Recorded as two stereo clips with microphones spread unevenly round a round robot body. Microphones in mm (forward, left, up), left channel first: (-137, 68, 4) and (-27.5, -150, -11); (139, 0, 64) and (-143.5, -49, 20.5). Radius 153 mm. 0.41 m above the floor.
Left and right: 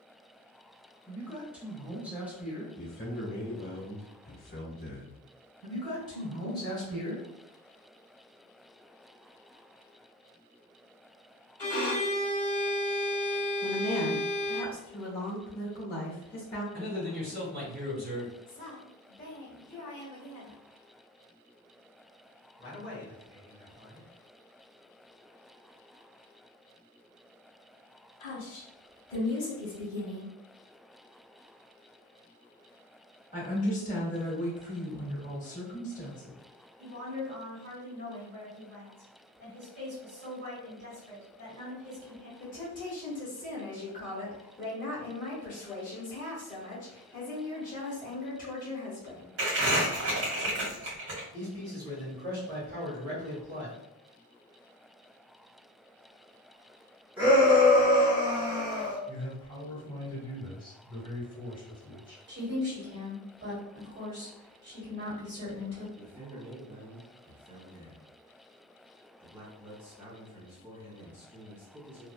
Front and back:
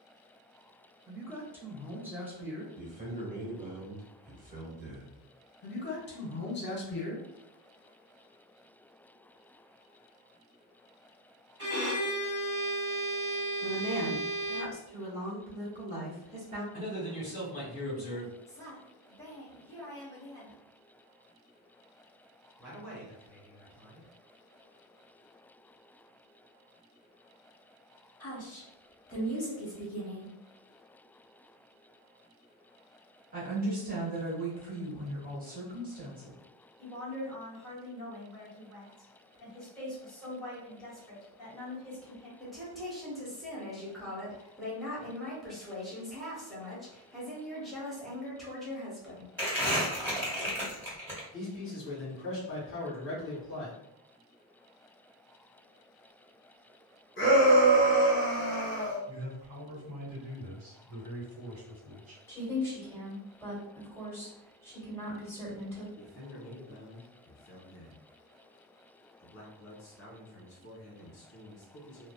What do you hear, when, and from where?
1.1 s a man speaking: 130° right, 0.7 m
2.8 s a man speaking: 155° left, 1.1 m
5.6 s a man speaking: 50° left, 0.9 m
11.6 s a violin: 165° right, 1.8 m
13.6 s a woman speaking: 170° left, 1.2 m
16.7 s a man speaking: 30° right, 1.8 m
18.5 s a woman speaking: 95° left, 0.9 m
22.6 s a man speaking: 115° left, 1.6 m
28.2 s a woman speaking: 65° left, 0.9 m
33.3 s a woman speaking: 165° left, 1.2 m
36.8 s a woman speaking: 85° right, 1.9 m
42.4 s a woman speaking: 115° left, 1.0 m
49.4 s crumpling: 80° right, 1.6 m
51.3 s a man speaking: 25° right, 1.4 m
57.2 s a shout: 5° left, 1.2 m
59.1 s a man speaking: 170° right, 1.6 m
62.3 s a woman speaking: 80° right, 1.8 m
66.0 s a man speaking: 15° left, 1.1 m